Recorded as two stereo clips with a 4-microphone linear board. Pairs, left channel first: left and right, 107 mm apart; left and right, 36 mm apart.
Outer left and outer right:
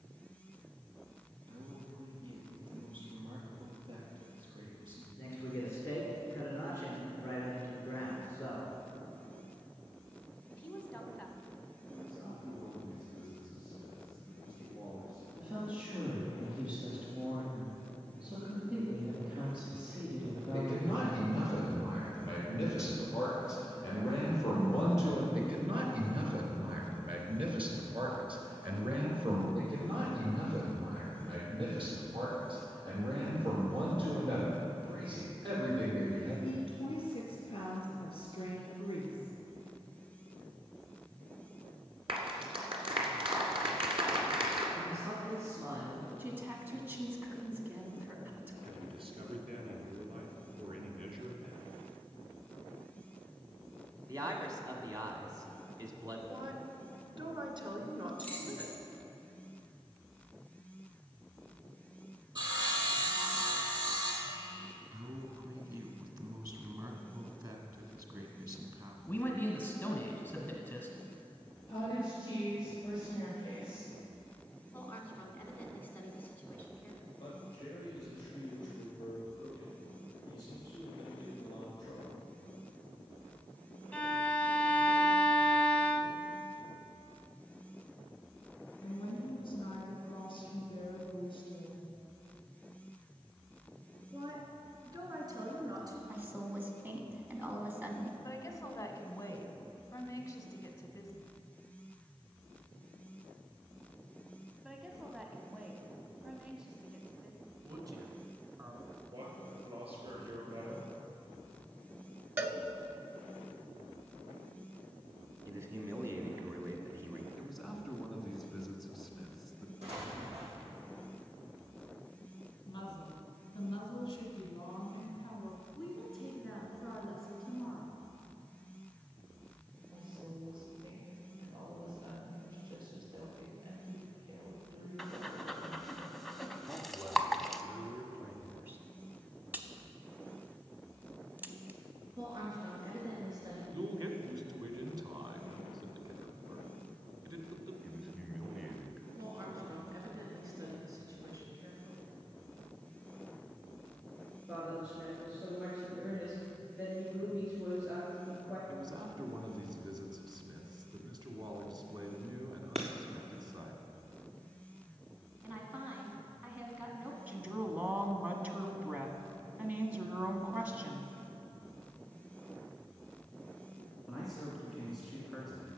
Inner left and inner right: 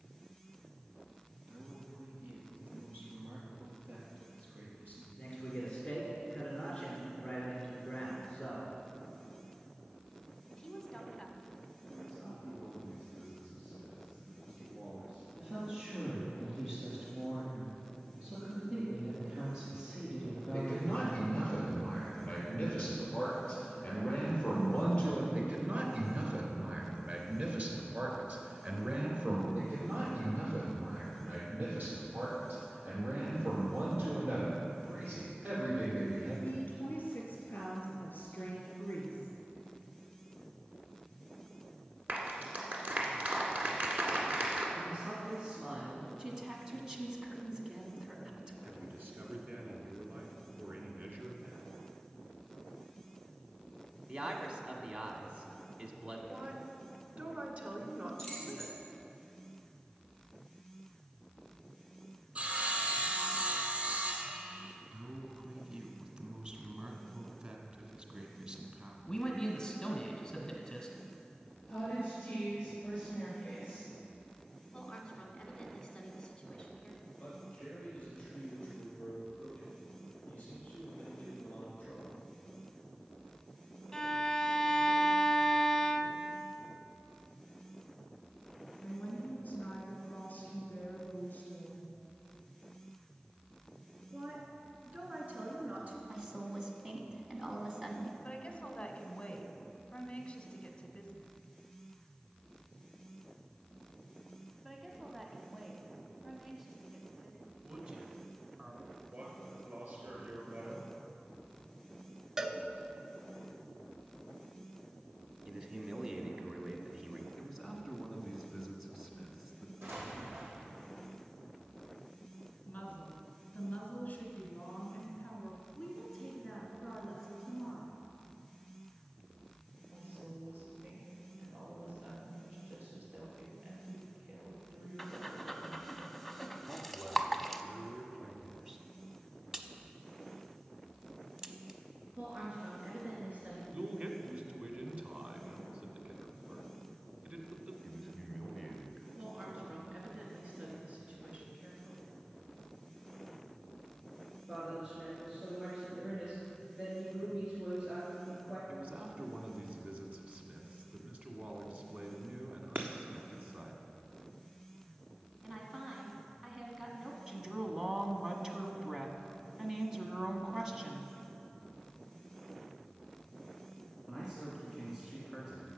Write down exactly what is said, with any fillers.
Next, we get a steak, cut a notch in, right next to the ground. So, If he was done with that food, He would stop the old businesses and the wars. I felt sure that he was just worn so completely that accounts faded in the They could darkness. not enough admire the magnificent apartments and ran from one joy. They could not enough admire the magnificent apartments and ran from. They could not enough admire the magnificent apartments and ran from one to another, praising everything they beheld. You need twenty-six pounds of strained grease. He softly smiled. She tacked her cheese curtains again with her avatar. Have you discovered that in your life, or any measure of that? The iris of the eyes is blood. Why, don't I tell you not to live? Oh, who knew with the most remarkable fact of his great missing power? We might be in the Stone Age, so that existed. Cottage cheese or smear case? Well, Armstrong evidently studied the situation here. But Jeremy is a tree which will grow crooked. He seems to have been in a lot of trouble. And when he was nigh the cross, he verily stood. Why, don't I tell you not to? My soul was faint, and all of a sudden. But I guess all that can wait, for I'm anxious to get to business. But I guess all that can wait, for I'm anxious to get to business. Would you? Um, what, the philosopher of your meadow? It is humiliating to relate that he re- It was after one of these visits of Smith's that Muzzle. The muzzle should be long and powerful. We will take that for our lesson tomorrow. My soul was faint, and all of a sudden it was just as though a empty pail of grease. Not well, where we were playing horse. Well, Armstrong evidently studied. You'll get used to it in time, said the caterpillar. It, it, it, it is humiliating. Well, Armstrong evidently studied the situation carefully. Father Smith was so much in earnest that he blew me to us out of the quite. It was after one of these visits of Smith's that Mister Wally displayed a new and unexpected side. And I find I have got no. She drew a long, mud-turtle breath and answered her own question. When I served the king's chief herdsman,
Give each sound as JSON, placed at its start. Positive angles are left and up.
{"t": 1.5, "sound": "a man speaking", "side_deg": -50, "distance_m": 3.5}
{"t": 5.2, "sound": "a man speaking", "side_deg": 25, "distance_m": 3.0}
{"t": 10.5, "sound": "a woman speaking", "side_deg": 15, "distance_m": 1.3}
{"t": 11.9, "sound": "a man speaking", "side_deg": -10, "distance_m": 3.5}
{"t": 15.4, "sound": "a woman speaking", "side_deg": -10, "distance_m": 4.5}
{"t": 20.5, "sound": "a man speaking", "side_deg": 30, "distance_m": 4.5}
{"t": 25.3, "sound": "a man speaking", "side_deg": -55, "distance_m": 2.5}
{"t": 29.5, "sound": "a man speaking", "side_deg": -55, "distance_m": 5.0}
{"t": 36.4, "sound": "a woman speaking", "side_deg": 55, "distance_m": 4.0}
{"t": 42.1, "sound": "a clap", "side_deg": -60, "distance_m": 2.0}
{"t": 44.8, "sound": "a man speaking", "side_deg": -25, "distance_m": 2.0}
{"t": 46.2, "sound": "a woman speaking", "side_deg": -20, "distance_m": 1.8}
{"t": 48.6, "sound": "a man speaking", "side_deg": -60, "distance_m": 2.0}
{"t": 54.1, "sound": "a man speaking", "side_deg": -35, "distance_m": 1.6}
{"t": 56.3, "sound": "a woman speaking", "side_deg": -50, "distance_m": 1.9}
{"t": 58.2, "sound": "keys jangling", "side_deg": 15, "distance_m": 3.0}
{"t": 62.4, "sound": "sawing", "side_deg": -45, "distance_m": 2.0}
{"t": 64.9, "sound": "a man speaking", "side_deg": -35, "distance_m": 1.9}
{"t": 69.0, "sound": "a man speaking", "side_deg": 20, "distance_m": 1.7}
{"t": 71.7, "sound": "a woman speaking", "side_deg": 40, "distance_m": 4.5}
{"t": 74.7, "sound": "a woman speaking", "side_deg": 20, "distance_m": 2.0}
{"t": 77.1, "sound": "a man speaking", "side_deg": 40, "distance_m": 5.0}
{"t": 83.9, "sound": "a violin", "side_deg": 10, "distance_m": 0.6}
{"t": 88.8, "sound": "a woman speaking", "side_deg": 50, "distance_m": 3.0}
{"t": 94.1, "sound": "a woman speaking", "side_deg": -40, "distance_m": 3.0}
{"t": 96.1, "sound": "a woman speaking", "side_deg": -15, "distance_m": 1.6}
{"t": 98.2, "sound": "a woman speaking", "side_deg": 30, "distance_m": 1.2}
{"t": 104.6, "sound": "a woman speaking", "side_deg": -10, "distance_m": 1.1}
{"t": 107.6, "sound": "a man speaking", "side_deg": -35, "distance_m": 2.0}
{"t": 109.1, "sound": "a man speaking", "side_deg": -65, "distance_m": 4.0}
{"t": 112.4, "sound": "a cowbell", "side_deg": -20, "distance_m": 0.9}
{"t": 115.5, "sound": "a man speaking", "side_deg": -30, "distance_m": 1.3}
{"t": 117.4, "sound": "a man speaking", "side_deg": 0, "distance_m": 1.8}
{"t": 119.8, "sound": "an explosion", "side_deg": -80, "distance_m": 5.0}
{"t": 122.7, "sound": "a woman speaking", "side_deg": 45, "distance_m": 2.5}
{"t": 125.8, "sound": "a woman speaking", "side_deg": 0, "distance_m": 2.5}
{"t": 129.9, "sound": "a woman speaking", "side_deg": -45, "distance_m": 4.0}
{"t": 135.0, "sound": "breathing", "side_deg": 0, "distance_m": 0.7}
{"t": 136.7, "sound": "a man speaking", "side_deg": -20, "distance_m": 1.0}
{"t": 139.5, "sound": "a crack", "side_deg": -20, "distance_m": 0.8}
{"t": 142.2, "sound": "a woman speaking", "side_deg": -40, "distance_m": 2.0}
{"t": 143.7, "sound": "a man speaking", "side_deg": -40, "distance_m": 1.5}
{"t": 147.8, "sound": "a man speaking", "side_deg": -5, "distance_m": 1.0}
{"t": 149.2, "sound": "a woman speaking", "side_deg": -35, "distance_m": 3.0}
{"t": 154.5, "sound": "a woman speaking", "side_deg": -10, "distance_m": 3.0}
{"t": 158.7, "sound": "a man speaking", "side_deg": -45, "distance_m": 1.8}
{"t": 162.8, "sound": "breaking glass", "side_deg": -80, "distance_m": 1.5}
{"t": 165.4, "sound": "a woman speaking", "side_deg": -15, "distance_m": 2.0}
{"t": 167.3, "sound": "a woman speaking", "side_deg": -15, "distance_m": 1.3}
{"t": 174.1, "sound": "a man speaking", "side_deg": 0, "distance_m": 1.8}